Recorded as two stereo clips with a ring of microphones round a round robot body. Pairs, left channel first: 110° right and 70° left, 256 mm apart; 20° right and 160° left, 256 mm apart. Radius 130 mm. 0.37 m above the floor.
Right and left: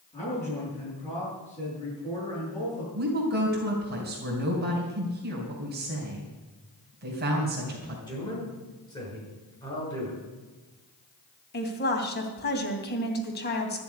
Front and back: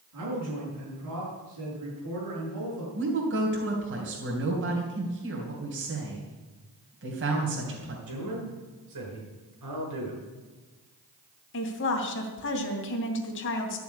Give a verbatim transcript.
I will join Pencroft, said the reporter, and both of We will go to a place where nobody can hear what we say. They found such a place. Do it, said he. I'll do it. A flush of pleasure came into the child's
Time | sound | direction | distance
0.1 | a man speaking | 175° right | 7 m
3.0 | a woman speaking | 115° left | 3 m
8.1 | a man speaking | 175° left | 6 m
11.5 | a woman speaking | 60° right | 2.5 m